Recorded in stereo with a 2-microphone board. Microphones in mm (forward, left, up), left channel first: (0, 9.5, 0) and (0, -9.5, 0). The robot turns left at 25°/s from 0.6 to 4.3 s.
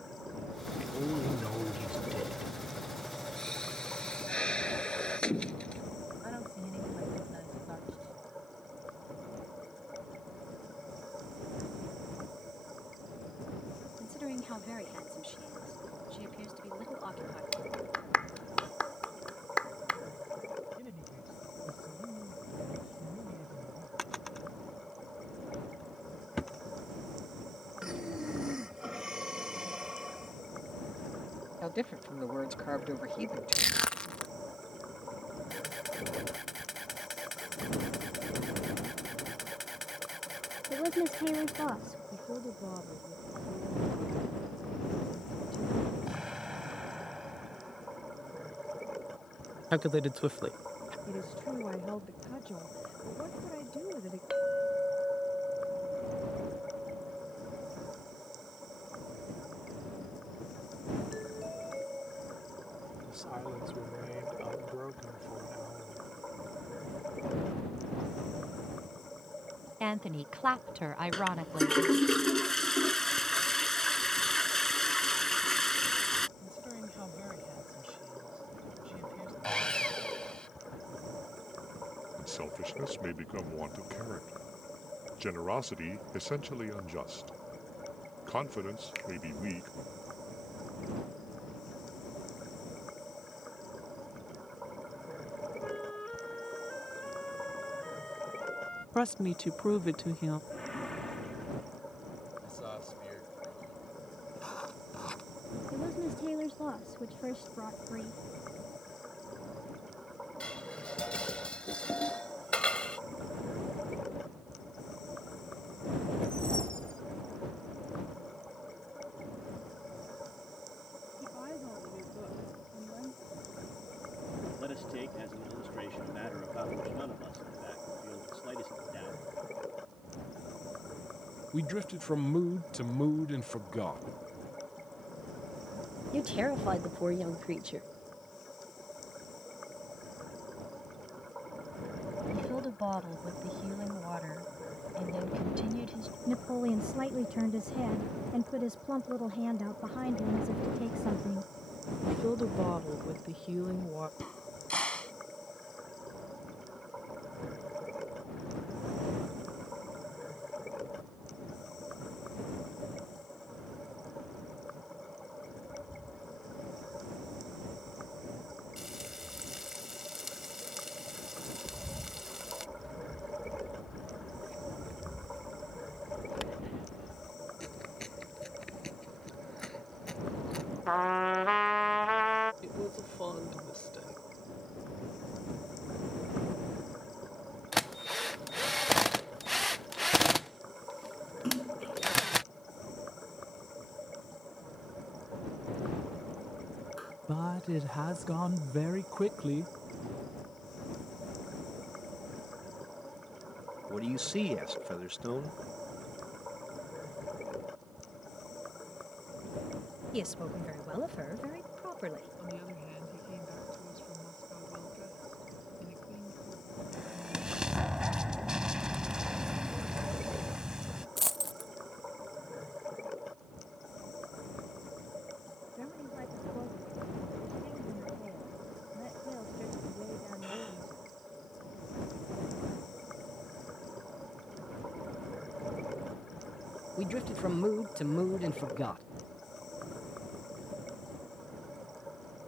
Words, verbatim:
Oh no, he's dead. I don't see anything like this nice touched. Considering how very handsome she is, she appears to be little occupied. In any case, the saloon is humiliating. How different from the words carved over heathen tombs. It was Miss Taylor's boss. Before the bother with calculated swiftly. It is true I held the cudgel, but what could I do with it? The silence remained unbroken for an hour. Anthony clapped her ironically. Considering how very handsome she is, she appears to... Selfishness may become want of character. Generosity essentially unjust. Confidence may be weak. Trust me to prove it to him. I saw a spirit. It was Miss Taylor's loss which first brought grief. He buys all of your books, and then... Let us take as an illustration a matter about which none of us, in fact, feel the slightest doubt. We drifted from mood to mood and forgot. You terrified the poor young creature. He filled a bottle with the healing water and then continued his... Napoleon slightly turned his head and put his plump little hand out behind him as if to take something. He filled a bottle with the healing water. It was a fond mistake. But it has gone very quickly. What do you see? Asked Featherstone. He has spoken very well of her, very properly. On the other hand, he came back to us from Moscow well dressed, in a clean coat. Germany's like a squirrel. Hangs in her tail, and that tail stretches way down the nose. We drifted from mood to mood and forgot.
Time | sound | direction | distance
0.8 | a man speaking | 20° right | ?
3.4 | a pop | 30° left (ahead or behind) | ?
6.2 | a woman speaking | 85° right | ?
7.9 | writing | 35° right (ahead or behind) | ?
14.0 | a woman speaking | 40° left (ahead or behind) | ?
17.5 | a clap | 70° left (ahead or behind) | ?
20.8 | a man speaking | 50° right (ahead or behind) | ?
24.0 | a drawer | 5° left (ahead or behind) | ?
27.8 | breathing | 50° right (ahead or behind) | ?
31.6 | a man speaking | 50° left (ahead or behind) | ?
33.5 | crushing | 50° left (ahead or behind) | ?
35.5 | a camera shutter | 20° right (ahead or behind) | ?
40.7 | a woman speaking | 75° right (ahead or behind) | ?
42.1 | a woman speaking | 20° left (ahead or behind) | ?
46.1 | an explosion | 30° right (ahead or behind) | ?
49.7 | a man speaking | 45° right (ahead or behind) | ?
51.1 | a woman speaking | 55° left (ahead or behind) | ?
54.3 | a clink | 50° right (ahead or behind) | ?
61.1 | a doorbell | 10° right (ahead or behind) | ?
63.0 | a woman speaking | 40° right (ahead or behind) | ?
69.8 | a woman speaking | 65° right (ahead or behind) | ?
71.1 | a toilet flushing | 15° left (ahead or behind) | ?
76.4 | a woman speaking | 50° right (ahead or behind) | ?
79.4 | sawing | 40° left (ahead or behind) | ?
82.2 | a man speaking | 20° right (ahead or behind) | ?
89.0 | a finger snap | 10° left (ahead or behind) | ?
95.6 | a flute | 50° left (ahead or behind) | ?
99.0 | a woman speaking | 55° left (ahead or behind) | ?
100.5 | a whoosh | 35° left (ahead or behind) | ?
102.4 | a man speaking | 45° left (ahead or behind) | ?
104.4 | writing | 60° left (ahead or behind) | ?
105.7 | a woman speaking | 30° left (ahead or behind) | ?
110.4 | dishes clattering | 60° left (ahead or behind) | ?
116.2 | a whoosh | 60° left (ahead or behind) | ?
121.2 | a woman speaking | 65° left (ahead or behind) | ?
124.6 | a man speaking | 20° left (ahead or behind) | ?
131.5 | a man speaking | 30° left (ahead or behind) | ?
136.1 | a woman speaking | 55° right (ahead or behind) | ?
142.3 | a woman speaking | 45° right (ahead or behind) | ?
146.3 | a woman speaking | 70° right (ahead or behind) | ?
152.1 | a woman speaking | 35° right (ahead or behind) | ?
154.2 | a crack | 70° left (ahead or behind) | ?
165.7 | a bird | 35° right (ahead or behind) | ?
168.8 | frying | 25° right (ahead or behind) | ?
171.7 | a bird | 5° right (ahead or behind) | ?
177.6 | chewing | 20° left (ahead or behind) | ?
180.9 | a trumpet | 25° right (ahead or behind) | ?
182.6 | a woman speaking | 70° left (ahead or behind) | ?
187.7 | a drill | centre (ahead or behind) | ?
191.4 | a splash | 5° right (ahead or behind) | ?
197.3 | a man speaking | 5° right (ahead or behind) | ?
203.9 | a man speaking | 30° right (ahead or behind) | ?
210.1 | a woman speaking | 35° right (ahead or behind) | ?
212.4 | a woman speaking | 70° left (ahead or behind) | ?
216.9 | an explosion | 50° right (ahead or behind) | ?
221.2 | a dropped coin | 5° right (ahead or behind) | ?
225.8 | a woman speaking | 80° left | ?
230.4 | a gasp | 40° left (ahead or behind) | ?
237.0 | a man speaking | 70° left (ahead or behind) | ?